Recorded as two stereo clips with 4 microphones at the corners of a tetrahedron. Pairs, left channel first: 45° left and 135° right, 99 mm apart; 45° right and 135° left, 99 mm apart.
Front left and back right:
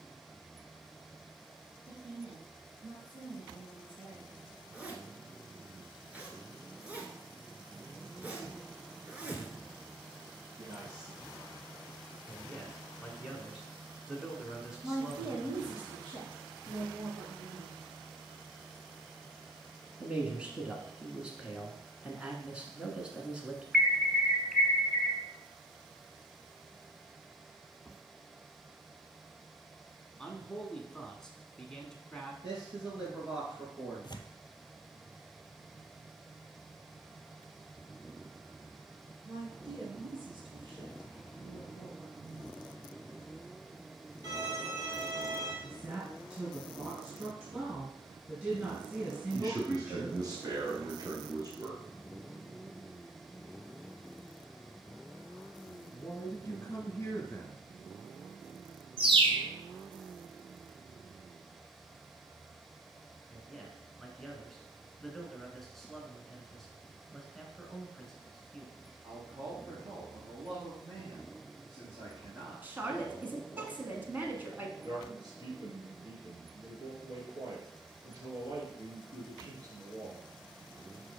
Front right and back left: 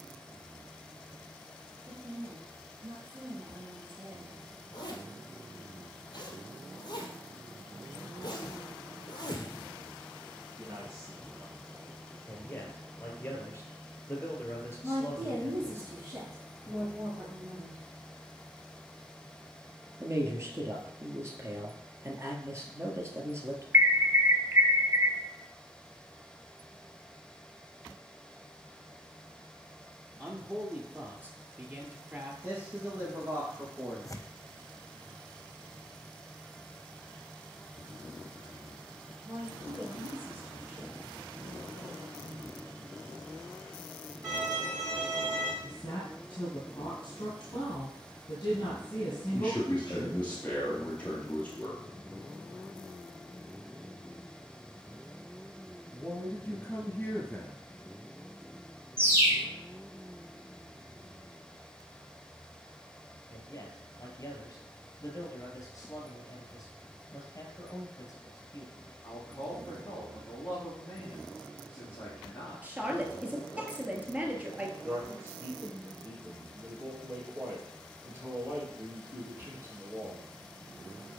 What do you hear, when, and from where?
1.9 s a woman speaking: 155° left, 3 m
4.7 s a zipper: 65° right, 1.2 m
10.6 s a man speaking: 175° left, 3 m
12.3 s a man speaking: 60° right, 1.4 m
14.8 s a woman speaking: 175° right, 3.5 m
20.0 s a man speaking: 155° left, 1.4 m
23.7 s an alarm: 130° left, 0.9 m
30.2 s a man speaking: 115° left, 1.1 m
32.4 s a man speaking: 160° right, 3.5 m
34.0 s tearing paper: 5° left, 0.6 m
39.2 s a woman speaking: 165° right, 3 m
44.2 s a violin: straight behind, 3 m
45.6 s a woman speaking: 60° right, 2.5 m
49.3 s a man speaking: 115° right, 1.7 m
55.9 s a man speaking: straight ahead, 1.3 m
59.0 s a bird: 160° right, 1.0 m
63.3 s a man speaking: 40° right, 1.2 m
69.0 s a man speaking: 110° right, 3.5 m
72.6 s a woman speaking: 175° right, 1.2 m
74.8 s a man speaking: 170° right, 2.5 m